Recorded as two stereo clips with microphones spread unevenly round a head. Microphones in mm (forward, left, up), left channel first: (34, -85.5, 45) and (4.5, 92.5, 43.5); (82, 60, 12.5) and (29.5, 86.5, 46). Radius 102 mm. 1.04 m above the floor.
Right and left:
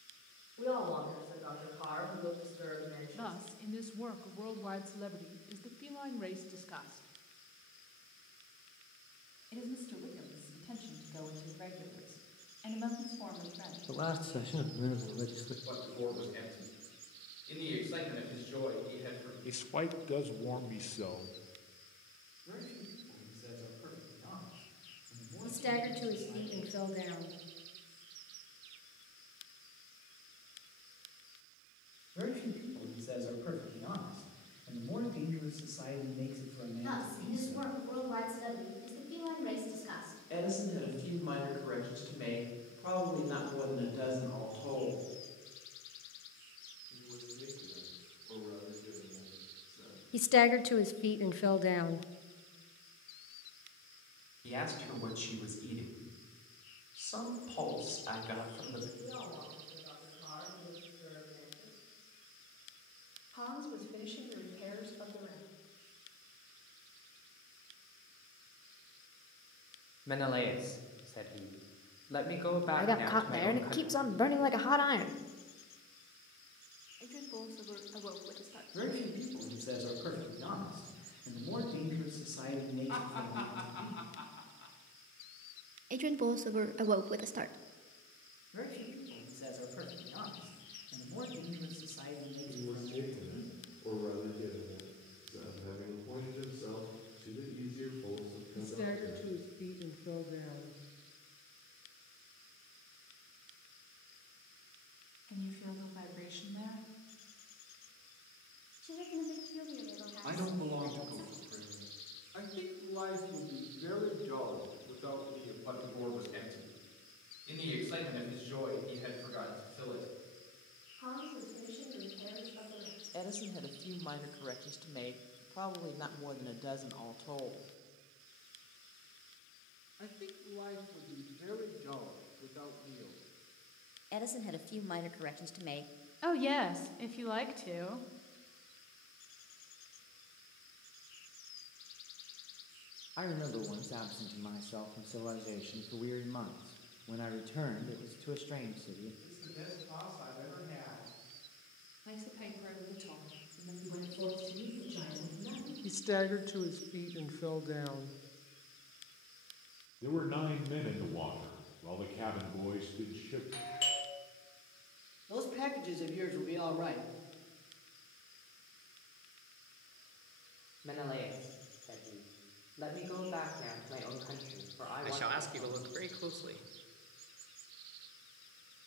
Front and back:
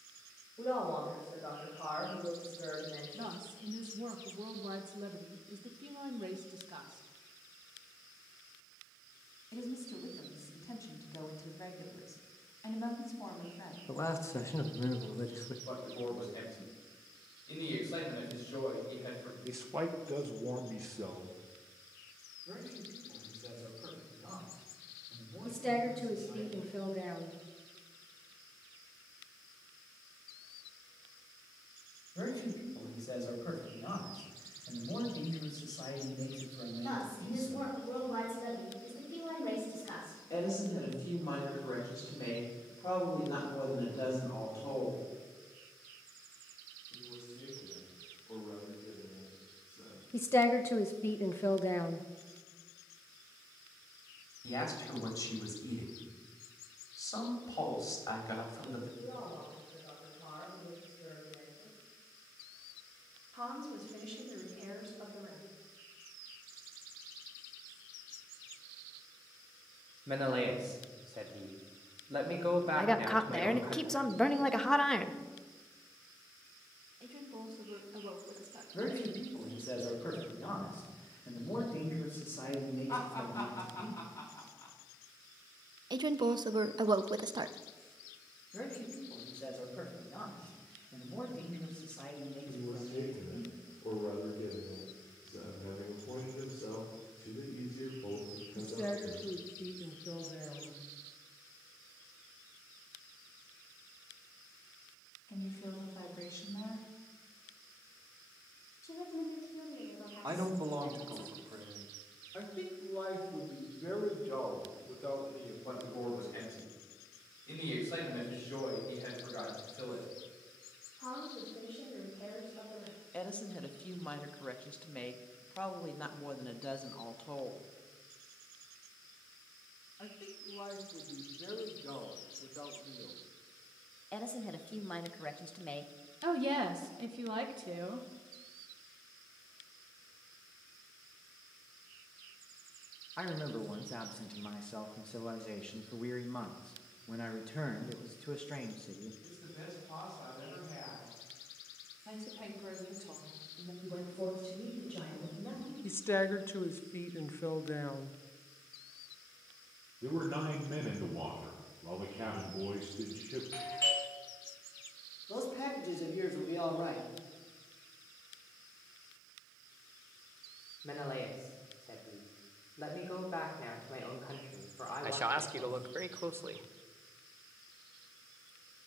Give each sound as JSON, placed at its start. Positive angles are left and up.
{"t": 0.6, "sound": "a woman speaking", "azimuth_deg": -85, "distance_m": 4.5}
{"t": 3.1, "sound": "a woman speaking", "azimuth_deg": -165, "distance_m": 0.9}
{"t": 9.5, "sound": "a woman speaking", "azimuth_deg": -15, "distance_m": 2.5}
{"t": 13.9, "sound": "a man speaking", "azimuth_deg": -20, "distance_m": 0.7}
{"t": 15.7, "sound": "a man speaking", "azimuth_deg": -40, "distance_m": 6.5}
{"t": 19.4, "sound": "a man speaking", "azimuth_deg": -135, "distance_m": 0.8}
{"t": 22.4, "sound": "a man speaking", "azimuth_deg": -140, "distance_m": 3.0}
{"t": 25.4, "sound": "a woman speaking", "azimuth_deg": -95, "distance_m": 1.4}
{"t": 32.1, "sound": "a man speaking", "azimuth_deg": -35, "distance_m": 4.0}
{"t": 36.8, "sound": "a woman speaking", "azimuth_deg": -70, "distance_m": 4.0}
{"t": 40.3, "sound": "a woman speaking", "azimuth_deg": -55, "distance_m": 2.5}
{"t": 46.9, "sound": "a man speaking", "azimuth_deg": -65, "distance_m": 3.0}
{"t": 50.1, "sound": "a woman speaking", "azimuth_deg": -70, "distance_m": 0.6}
{"t": 54.4, "sound": "a man speaking", "azimuth_deg": -25, "distance_m": 3.0}
{"t": 59.0, "sound": "a woman speaking", "azimuth_deg": -25, "distance_m": 6.0}
{"t": 63.3, "sound": "a woman speaking", "azimuth_deg": -145, "distance_m": 2.5}
{"t": 70.1, "sound": "a man speaking", "azimuth_deg": -150, "distance_m": 1.3}
{"t": 72.8, "sound": "a woman speaking", "azimuth_deg": -25, "distance_m": 0.7}
{"t": 77.0, "sound": "a woman speaking", "azimuth_deg": -160, "distance_m": 1.3}
{"t": 78.7, "sound": "a man speaking", "azimuth_deg": -70, "distance_m": 2.0}
{"t": 82.9, "sound": "laughter", "azimuth_deg": -55, "distance_m": 2.5}
{"t": 85.9, "sound": "a woman speaking", "azimuth_deg": 130, "distance_m": 0.6}
{"t": 88.5, "sound": "a man speaking", "azimuth_deg": -90, "distance_m": 2.0}
{"t": 92.5, "sound": "a man speaking", "azimuth_deg": -20, "distance_m": 3.5}
{"t": 98.5, "sound": "a woman speaking", "azimuth_deg": -60, "distance_m": 0.9}
{"t": 105.3, "sound": "a woman speaking", "azimuth_deg": -50, "distance_m": 2.0}
{"t": 108.8, "sound": "a woman speaking", "azimuth_deg": -40, "distance_m": 3.0}
{"t": 110.2, "sound": "a man speaking", "azimuth_deg": 135, "distance_m": 1.5}
{"t": 112.3, "sound": "a man speaking", "azimuth_deg": -100, "distance_m": 2.5}
{"t": 115.6, "sound": "a man speaking", "azimuth_deg": -70, "distance_m": 5.0}
{"t": 121.0, "sound": "a woman speaking", "azimuth_deg": -75, "distance_m": 3.0}
{"t": 123.1, "sound": "a woman speaking", "azimuth_deg": -20, "distance_m": 0.9}
{"t": 130.0, "sound": "a man speaking", "azimuth_deg": -45, "distance_m": 1.4}
{"t": 134.1, "sound": "a woman speaking", "azimuth_deg": -55, "distance_m": 0.6}
{"t": 136.2, "sound": "a woman speaking", "azimuth_deg": -165, "distance_m": 0.7}
{"t": 143.2, "sound": "a man speaking", "azimuth_deg": -30, "distance_m": 0.7}
{"t": 149.2, "sound": "a man speaking", "azimuth_deg": -35, "distance_m": 6.0}
{"t": 152.1, "sound": "a woman speaking", "azimuth_deg": -125, "distance_m": 2.0}
{"t": 153.8, "sound": "a woman speaking", "azimuth_deg": -105, "distance_m": 4.5}
{"t": 155.8, "sound": "a woman speaking", "azimuth_deg": -10, "distance_m": 0.7}
{"t": 160.0, "sound": "a man speaking", "azimuth_deg": -145, "distance_m": 1.0}
{"t": 163.5, "sound": "a doorbell", "azimuth_deg": -70, "distance_m": 4.0}
{"t": 165.3, "sound": "a man speaking", "azimuth_deg": -45, "distance_m": 2.5}
{"t": 170.8, "sound": "a man speaking", "azimuth_deg": -15, "distance_m": 1.4}
{"t": 175.0, "sound": "a man speaking", "azimuth_deg": 85, "distance_m": 0.9}